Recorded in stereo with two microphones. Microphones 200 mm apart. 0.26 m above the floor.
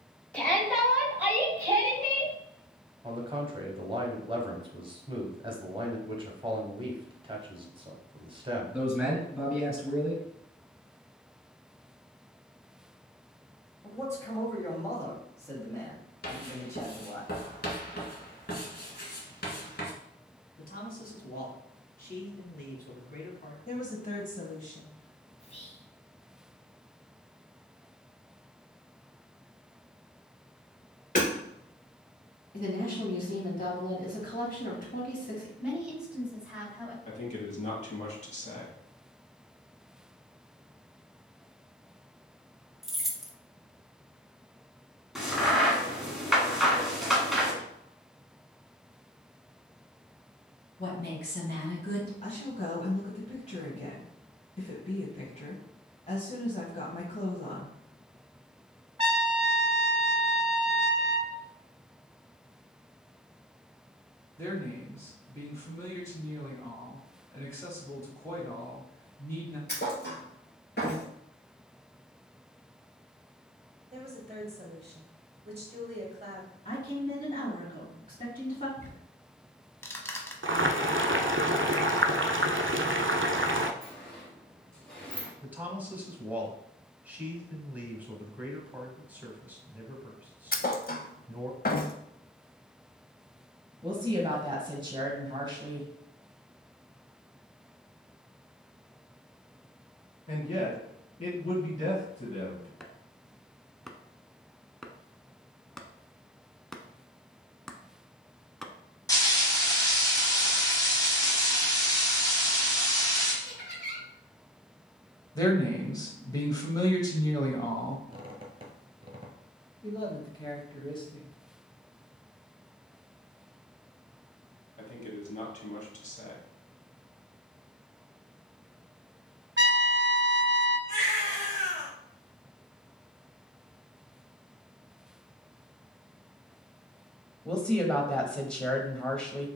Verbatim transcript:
Ten dollars? Are you kidding me? On the contrary, the line of leverance was smooth, as the line at which a falling leaf attaches itself to the stem. Those men? Bobby asked wearily. What's come over your mother? Said the man, when he chatted away. The Thomases' is wallet. She then leaves with a greater part. There was a third solution. The National Museum in Dublin is a collection of twenty-six. Many instances have, however. I think it is not too much to say. What makes a man a good? I shall go and look at the picture again, if it be a picture, as soon as I've got my clothes on. Their names, being familiar to nearly all, and accessible to quite all, need not... There was a third solution, which Julia Cloud... I came in an hour ago, expecting to fuck. The Thomases' wallet, sheathed in leaves over the greater part of its surface, never bursts, nor... We'll see about that, said Sheridan harshly. And yet, it would be death to them. Their names, being familiar to nearly all. We love the characteristic. I think it is not too much to say. We'll see about that, said Sheridan harshly.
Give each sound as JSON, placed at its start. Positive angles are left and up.
{"t": 0.3, "sound": "a shout", "side_deg": 5, "distance_m": 1.8}
{"t": 3.0, "sound": "a man speaking", "side_deg": -25, "distance_m": 1.1}
{"t": 8.7, "sound": "a man speaking", "side_deg": -5, "distance_m": 2.5}
{"t": 13.8, "sound": "a man speaking", "side_deg": 15, "distance_m": 1.8}
{"t": 16.2, "sound": "writing", "side_deg": 55, "distance_m": 1.3}
{"t": 20.6, "sound": "a man speaking", "side_deg": 45, "distance_m": 1.8}
{"t": 23.7, "sound": "a woman speaking", "side_deg": 40, "distance_m": 1.5}
{"t": 25.4, "sound": "whispering", "side_deg": 35, "distance_m": 1.6}
{"t": 31.1, "sound": "hammering", "side_deg": 45, "distance_m": 2.0}
{"t": 32.5, "sound": "a woman speaking", "side_deg": 45, "distance_m": 2.0}
{"t": 35.6, "sound": "a woman speaking", "side_deg": -5, "distance_m": 2.0}
{"t": 37.0, "sound": "a man speaking", "side_deg": 35, "distance_m": 1.6}
{"t": 42.8, "sound": "keys jangling", "side_deg": 0, "distance_m": 0.7}
{"t": 45.1, "sound": "a crack", "side_deg": 0, "distance_m": 1.5}
{"t": 50.8, "sound": "a woman speaking", "side_deg": 55, "distance_m": 2.5}
{"t": 52.2, "sound": "a woman speaking", "side_deg": 35, "distance_m": 1.4}
{"t": 59.0, "sound": "a trumpet", "side_deg": -30, "distance_m": 0.9}
{"t": 64.4, "sound": "a man speaking", "side_deg": 15, "distance_m": 1.3}
{"t": 69.7, "sound": "a thud", "side_deg": 60, "distance_m": 1.7}
{"t": 73.9, "sound": "a woman speaking", "side_deg": -30, "distance_m": 1.0}
{"t": 76.7, "sound": "a woman speaking", "side_deg": 45, "distance_m": 2.5}
{"t": 78.8, "sound": "ticking", "side_deg": 10, "distance_m": 0.9}
{"t": 80.4, "sound": "boiling", "side_deg": -80, "distance_m": 0.5}
{"t": 83.8, "sound": "a sliding door", "side_deg": 5, "distance_m": 1.6}
{"t": 85.4, "sound": "a man speaking", "side_deg": -10, "distance_m": 1.2}
{"t": 90.5, "sound": "a thud", "side_deg": 50, "distance_m": 0.5}
{"t": 93.8, "sound": "a woman speaking", "side_deg": -25, "distance_m": 1.5}
{"t": 100.3, "sound": "a man speaking", "side_deg": 35, "distance_m": 2.5}
{"t": 102.8, "sound": "chopping", "side_deg": 0, "distance_m": 0.6}
{"t": 109.1, "sound": "frying", "side_deg": 20, "distance_m": 1.5}
{"t": 113.4, "sound": "laughter", "side_deg": 60, "distance_m": 2.0}
{"t": 115.3, "sound": "a man speaking", "side_deg": 20, "distance_m": 1.0}
{"t": 118.1, "sound": "a squeak", "side_deg": -25, "distance_m": 1.0}
{"t": 119.8, "sound": "a man speaking", "side_deg": 25, "distance_m": 1.2}
{"t": 124.8, "sound": "a man speaking", "side_deg": 40, "distance_m": 1.3}
{"t": 129.6, "sound": "a trumpet", "side_deg": -65, "distance_m": 0.8}
{"t": 130.9, "sound": "a baby crying", "side_deg": 35, "distance_m": 2.5}
{"t": 137.4, "sound": "a woman speaking", "side_deg": 5, "distance_m": 1.0}